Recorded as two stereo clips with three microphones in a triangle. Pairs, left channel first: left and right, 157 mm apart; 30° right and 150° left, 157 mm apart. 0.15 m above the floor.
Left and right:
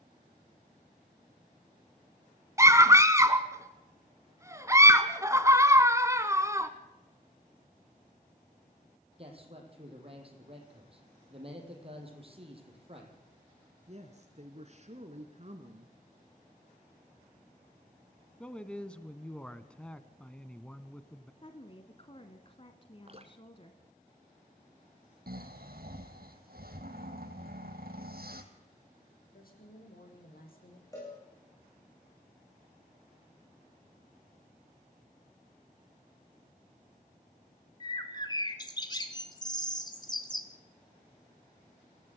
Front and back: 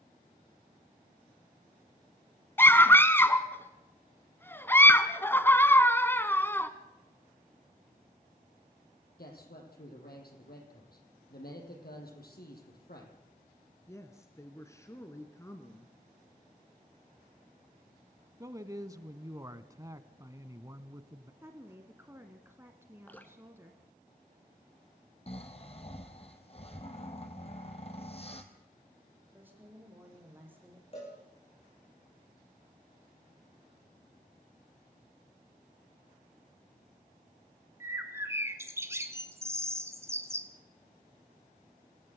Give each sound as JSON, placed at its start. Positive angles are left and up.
{"t": 2.6, "sound": "a scream", "azimuth_deg": -75, "distance_m": 1.1}
{"t": 9.2, "sound": "a man speaking", "azimuth_deg": -40, "distance_m": 5.5}
{"t": 13.9, "sound": "a woman speaking", "azimuth_deg": -95, "distance_m": 1.8}
{"t": 18.4, "sound": "a man speaking", "azimuth_deg": 160, "distance_m": 1.0}
{"t": 21.4, "sound": "a woman speaking", "azimuth_deg": 85, "distance_m": 1.3}
{"t": 23.1, "sound": "dripping", "azimuth_deg": -105, "distance_m": 1.7}
{"t": 25.3, "sound": "snoring", "azimuth_deg": -80, "distance_m": 2.0}
{"t": 29.3, "sound": "a woman speaking", "azimuth_deg": 75, "distance_m": 6.5}
{"t": 30.9, "sound": "a cowbell", "azimuth_deg": 20, "distance_m": 9.5}
{"t": 37.8, "sound": "a bird", "azimuth_deg": 95, "distance_m": 1.7}